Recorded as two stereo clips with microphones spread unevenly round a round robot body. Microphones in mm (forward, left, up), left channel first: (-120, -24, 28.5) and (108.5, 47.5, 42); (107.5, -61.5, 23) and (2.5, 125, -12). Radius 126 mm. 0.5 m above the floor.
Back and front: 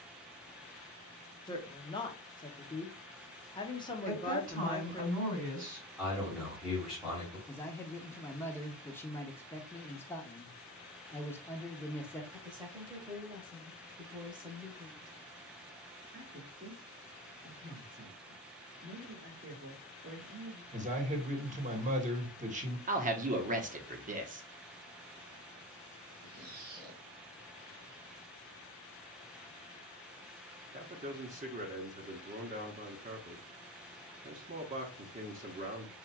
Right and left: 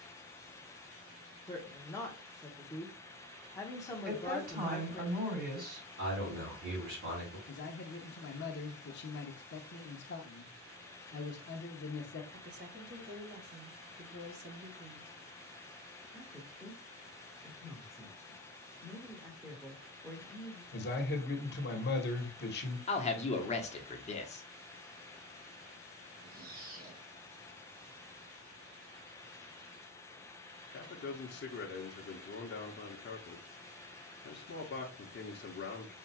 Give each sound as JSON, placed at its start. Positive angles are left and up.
{"t": 1.5, "sound": "a woman speaking", "azimuth_deg": -140, "distance_m": 0.9}
{"t": 4.0, "sound": "a woman speaking", "azimuth_deg": 75, "distance_m": 4.0}
{"t": 6.0, "sound": "a man speaking", "azimuth_deg": 105, "distance_m": 3.0}
{"t": 7.5, "sound": "a man speaking", "azimuth_deg": -90, "distance_m": 0.8}
{"t": 12.3, "sound": "a woman speaking", "azimuth_deg": 90, "distance_m": 2.0}
{"t": 16.1, "sound": "a man speaking", "azimuth_deg": 40, "distance_m": 1.8}
{"t": 20.7, "sound": "a man speaking", "azimuth_deg": -35, "distance_m": 1.3}
{"t": 22.9, "sound": "a man speaking", "azimuth_deg": -10, "distance_m": 1.1}
{"t": 26.2, "sound": "a squeak", "azimuth_deg": 70, "distance_m": 2.5}
{"t": 30.7, "sound": "a man speaking", "azimuth_deg": -35, "distance_m": 0.8}